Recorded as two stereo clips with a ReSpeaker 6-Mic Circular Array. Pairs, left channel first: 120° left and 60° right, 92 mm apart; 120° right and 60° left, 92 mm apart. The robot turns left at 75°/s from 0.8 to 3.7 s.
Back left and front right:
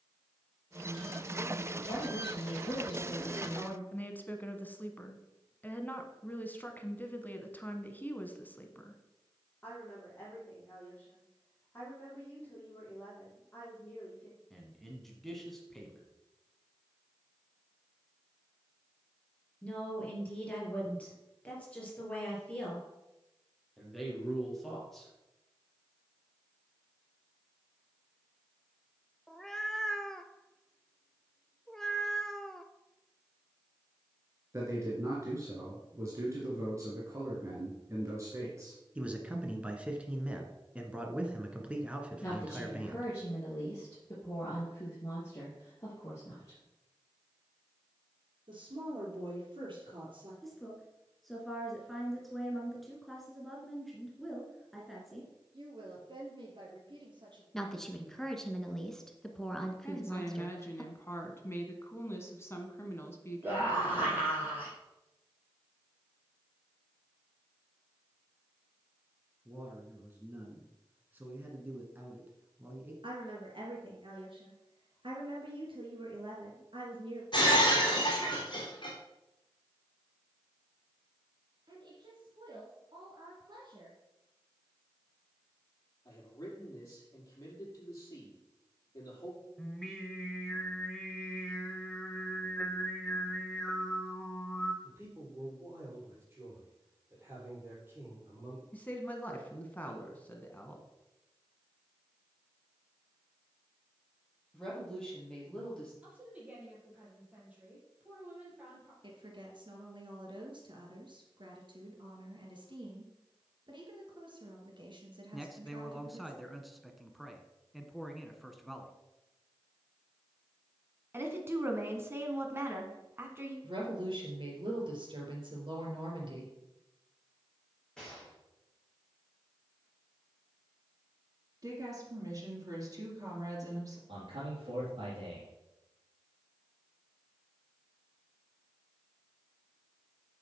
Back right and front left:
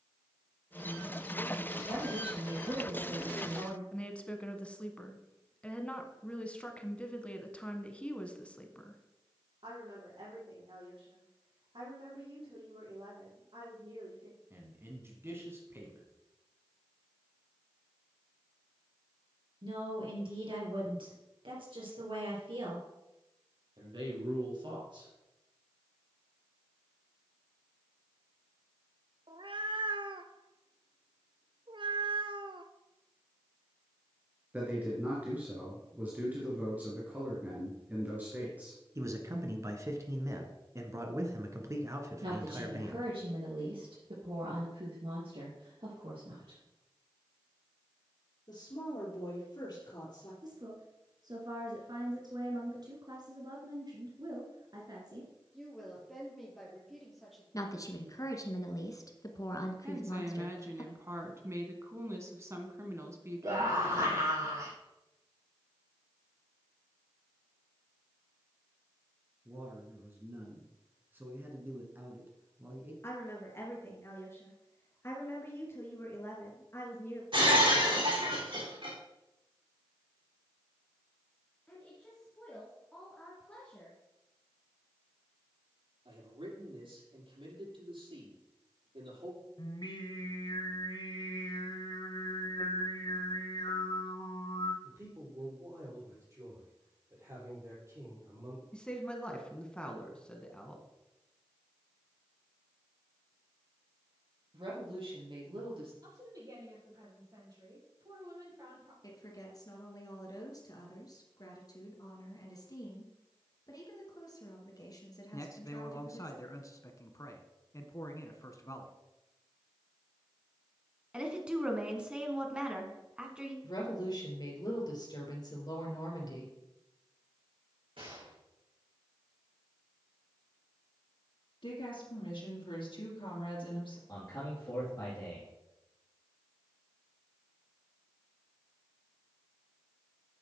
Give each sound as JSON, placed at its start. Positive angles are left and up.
{"t": 1.8, "sound": "a woman speaking", "azimuth_deg": 170, "distance_m": 4.5}
{"t": 3.9, "sound": "a woman speaking", "azimuth_deg": 175, "distance_m": 1.2}
{"t": 9.6, "sound": "a woman speaking", "azimuth_deg": 50, "distance_m": 6.0}
{"t": 14.5, "sound": "a man speaking", "azimuth_deg": 35, "distance_m": 1.8}
{"t": 19.6, "sound": "a woman speaking", "azimuth_deg": 45, "distance_m": 4.0}
{"t": 23.8, "sound": "a man speaking", "azimuth_deg": 30, "distance_m": 4.5}
{"t": 29.3, "sound": "a cat meowing", "azimuth_deg": 35, "distance_m": 0.6}
{"t": 34.5, "sound": "a man speaking", "azimuth_deg": -10, "distance_m": 2.5}
{"t": 39.0, "sound": "a man speaking", "azimuth_deg": 15, "distance_m": 1.7}
{"t": 42.2, "sound": "a woman speaking", "azimuth_deg": 60, "distance_m": 4.5}
{"t": 48.5, "sound": "a woman speaking", "azimuth_deg": -75, "distance_m": 3.5}
{"t": 50.4, "sound": "a woman speaking", "azimuth_deg": 30, "distance_m": 2.0}
{"t": 55.5, "sound": "a woman speaking", "azimuth_deg": -30, "distance_m": 4.0}
{"t": 57.5, "sound": "a woman speaking", "azimuth_deg": -155, "distance_m": 1.5}
{"t": 59.8, "sound": "a woman speaking", "azimuth_deg": 85, "distance_m": 1.7}
{"t": 63.4, "sound": "a scream", "azimuth_deg": 10, "distance_m": 6.0}
{"t": 69.5, "sound": "a man speaking", "azimuth_deg": 0, "distance_m": 1.8}
{"t": 73.0, "sound": "a woman speaking", "azimuth_deg": -60, "distance_m": 3.5}
{"t": 77.3, "sound": "breaking glass", "azimuth_deg": 85, "distance_m": 3.0}
{"t": 81.7, "sound": "a woman speaking", "azimuth_deg": -50, "distance_m": 2.5}
{"t": 86.0, "sound": "a man speaking", "azimuth_deg": 65, "distance_m": 6.0}
{"t": 89.6, "sound": "singing", "azimuth_deg": -155, "distance_m": 2.5}
{"t": 94.8, "sound": "a man speaking", "azimuth_deg": 5, "distance_m": 5.5}
{"t": 98.7, "sound": "a man speaking", "azimuth_deg": 170, "distance_m": 1.4}
{"t": 104.5, "sound": "a woman speaking", "azimuth_deg": 35, "distance_m": 5.0}
{"t": 106.0, "sound": "a woman speaking", "azimuth_deg": 15, "distance_m": 5.5}
{"t": 109.0, "sound": "a woman speaking", "azimuth_deg": -80, "distance_m": 3.0}
{"t": 115.3, "sound": "a man speaking", "azimuth_deg": -150, "distance_m": 1.3}
{"t": 121.1, "sound": "a woman speaking", "azimuth_deg": -15, "distance_m": 1.7}
{"t": 123.6, "sound": "a woman speaking", "azimuth_deg": -80, "distance_m": 3.5}
{"t": 128.0, "sound": "a gunshot", "azimuth_deg": 40, "distance_m": 5.0}
{"t": 131.6, "sound": "a woman speaking", "azimuth_deg": -105, "distance_m": 2.5}
{"t": 134.1, "sound": "a man speaking", "azimuth_deg": -60, "distance_m": 4.0}